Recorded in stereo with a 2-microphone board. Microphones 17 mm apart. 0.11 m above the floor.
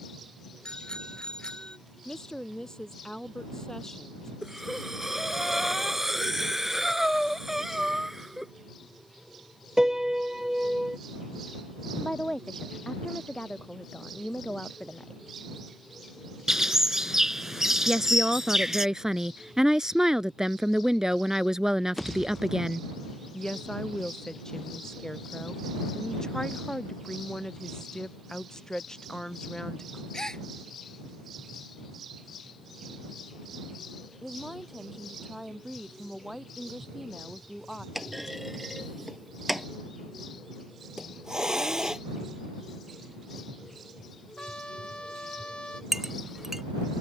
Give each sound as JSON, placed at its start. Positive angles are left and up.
{"t": 0.7, "sound": "a bicycle bell", "side_deg": 65}
{"t": 2.0, "sound": "a woman speaking", "side_deg": 30}
{"t": 4.4, "sound": "breathing", "side_deg": -15}
{"t": 9.8, "sound": "a piano", "side_deg": -45}
{"t": 12.0, "sound": "a woman speaking", "side_deg": 50}
{"t": 16.5, "sound": "a bird", "side_deg": -30}
{"t": 17.9, "sound": "a woman speaking", "side_deg": -35}
{"t": 22.0, "sound": "a pop", "side_deg": 0}
{"t": 23.3, "sound": "a woman speaking", "side_deg": 30}
{"t": 30.1, "sound": "a gasp", "side_deg": 35}
{"t": 34.2, "sound": "a woman speaking", "side_deg": -20}
{"t": 38.0, "sound": "a clunk", "side_deg": -5}
{"t": 41.0, "sound": "a hiss", "side_deg": -35}
{"t": 44.4, "sound": "a trumpet", "side_deg": 75}
{"t": 45.9, "sound": "a clink", "side_deg": -15}